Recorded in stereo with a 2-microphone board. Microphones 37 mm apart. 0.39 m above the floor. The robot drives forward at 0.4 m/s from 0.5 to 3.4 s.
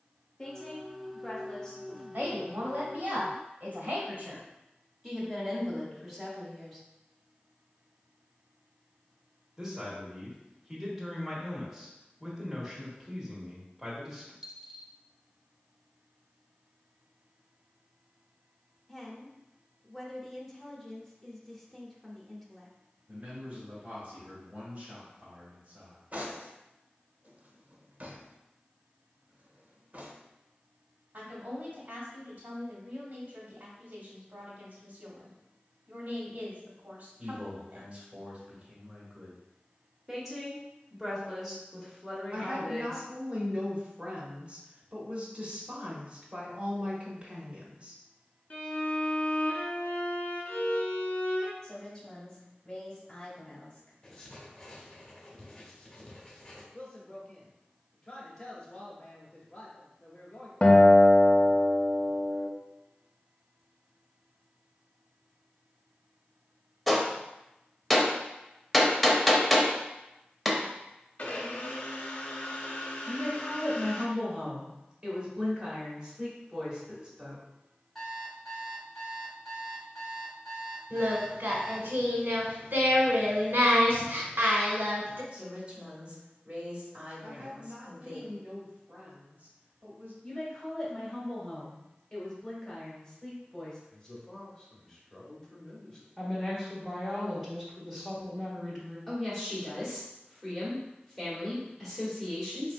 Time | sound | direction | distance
0.4 | a woman speaking | 15° left (ahead or behind) | 1.2 m
2.1 | a woman speaking | 60° right (ahead or behind) | 1.5 m
5.0 | a woman speaking | centre (ahead or behind) | 1.4 m
9.6 | a man speaking | 15° right (ahead or behind) | 1.4 m
14.4 | a dropped coin | 5° right (ahead or behind) | 0.8 m
18.9 | a woman speaking | 5° left (ahead or behind) | 0.8 m
23.1 | a man speaking | 30° right (ahead or behind) | 1.5 m
26.1 | cutlery clinking | 45° right (ahead or behind) | 0.8 m
31.1 | a woman speaking | 55° right (ahead or behind) | 1.3 m
37.2 | a man speaking | 30° right (ahead or behind) | 1.9 m
40.1 | a woman speaking | 5° right (ahead or behind) | 1.3 m
42.3 | a woman speaking | 35° right (ahead or behind) | 1.2 m
48.5 | a violin | 50° left (ahead or behind) | 0.7 m
51.6 | a woman speaking | 20° left (ahead or behind) | 1.7 m
54.0 | writing | 20° left (ahead or behind) | 1.5 m
56.7 | a man speaking | 20° left (ahead or behind) | 0.8 m
60.6 | a guitar | 30° left (ahead or behind) | 0.6 m
66.9 | a gunshot | centre (ahead or behind) | 0.5 m
71.2 | a blender | 40° left (ahead or behind) | 0.8 m
73.1 | a woman speaking | 25° right (ahead or behind) | 1.7 m
78.0 | an alarm clock | 5° left (ahead or behind) | 1.2 m
80.9 | singing | 75° right (ahead or behind) | 1.3 m
85.3 | a woman speaking | 30° right (ahead or behind) | 1.7 m
87.2 | a woman speaking | 45° right (ahead or behind) | 1.3 m
90.2 | a woman speaking | 20° left (ahead or behind) | 1.3 m
93.9 | a man speaking | 15° left (ahead or behind) | 1.3 m
96.2 | a woman speaking | 10° right (ahead or behind) | 1.5 m
99.1 | a woman speaking | 5° left (ahead or behind) | 1.5 m